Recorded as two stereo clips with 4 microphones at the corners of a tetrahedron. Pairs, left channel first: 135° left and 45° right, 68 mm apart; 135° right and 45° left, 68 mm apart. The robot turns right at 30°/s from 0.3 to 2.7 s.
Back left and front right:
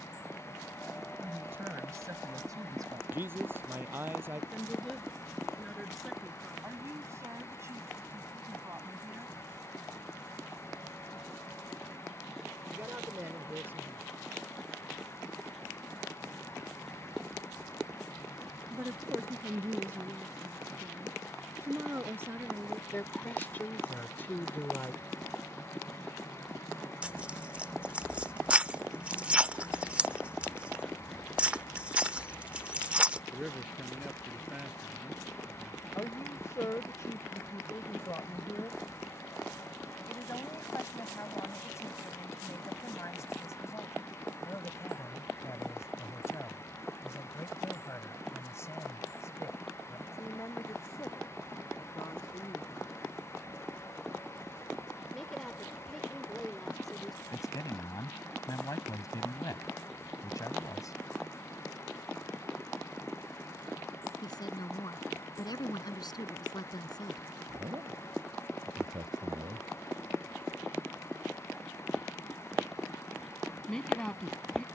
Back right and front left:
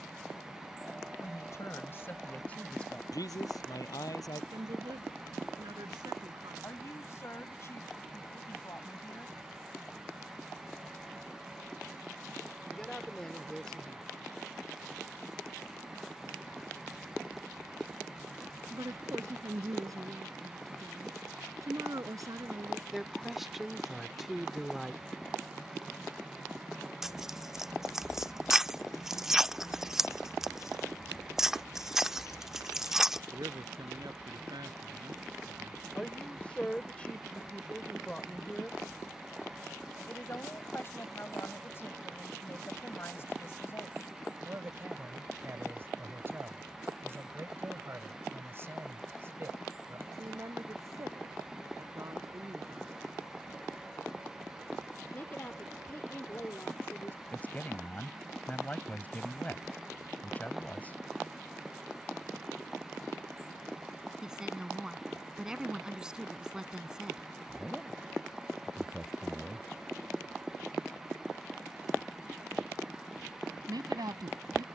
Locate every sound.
1.2 s a woman speaking: 110° right; by 3.0 s 65° right
3.1 s a man speaking: 105° right
4.5 s a woman speaking: 45° left
6.6 s a woman speaking: 90° right
12.7 s a man speaking: 65° right
18.7 s a woman speaking: 10° left
22.9 s a woman speaking: 130° left
27.0 s tearing paper: 25° right
33.3 s a man speaking: 30° left
36.0 s a woman speaking: 155° left
40.1 s a woman speaking: 175° left
44.5 s a man speaking: 95° left
50.1 s a woman speaking: 85° left
55.1 s a woman speaking: 145° right
57.3 s a man speaking: 160° left
64.2 s a woman speaking: 125° left
67.5 s a man speaking: 40° right
73.7 s a woman speaking: 55° left